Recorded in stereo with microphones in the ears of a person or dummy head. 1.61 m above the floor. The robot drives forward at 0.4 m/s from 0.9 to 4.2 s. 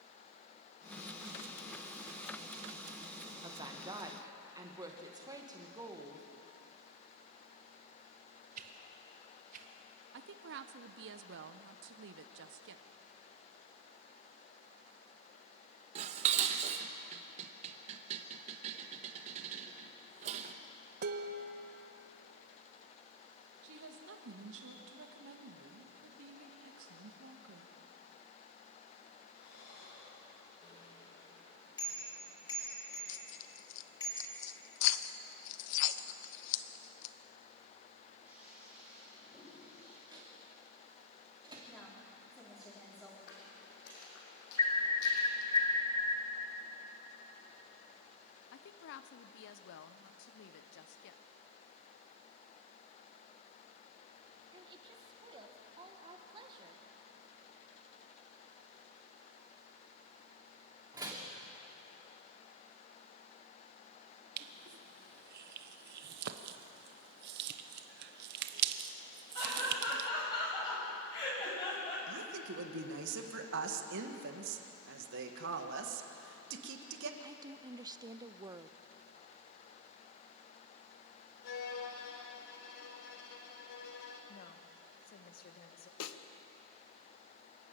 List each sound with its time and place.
3.4 s a woman speaking: 25° right (ahead or behind), 1.8 m
8.6 s a whoosh: 40° right (ahead or behind), 1.5 m
10.1 s a woman speaking: 65° right (ahead or behind), 0.7 m
15.9 s dishes clattering: 40° right (ahead or behind), 1.2 m
21.0 s dishes clattering: 55° right (ahead or behind), 1.0 m
23.6 s a woman speaking: 70° right (ahead or behind), 1.6 m
29.3 s breathing: 60° left (ahead or behind), 8.5 m
30.6 s a bicycle bell: 25° left (ahead or behind), 3.5 m
33.1 s tearing paper: 70° left (ahead or behind), 0.7 m
38.2 s a toilet flushing: 5° right (ahead or behind), 7 m
40.1 s a microwave: 30° right (ahead or behind), 3 m
41.7 s a woman speaking: 5° right (ahead or behind), 4 m
43.3 s footsteps: 55° left (ahead or behind), 5.5 m; by 45.6 s 70° left (ahead or behind), 4.5 m
44.6 s an alarm: 25° left (ahead or behind), 1.8 m
48.5 s a woman speaking: 60° left (ahead or behind), 0.8 m
54.5 s a woman speaking: 20° right (ahead or behind), 1.4 m
60.9 s a door slam: 25° right (ahead or behind), 2.5 m
64.4 s crushing: 55° right (ahead or behind), 1.0 m
69.3 s laughter: 30° left (ahead or behind), 9 m
72.1 s a woman speaking: 75° right (ahead or behind), 1.7 m
77.2 s a woman speaking: 25° right (ahead or behind), 0.5 m
81.4 s a violin: 60° left (ahead or behind), 2.5 m
84.3 s a woman speaking: 45° left (ahead or behind), 1.3 m
86.0 s a snare drum: 85° left, 1.0 m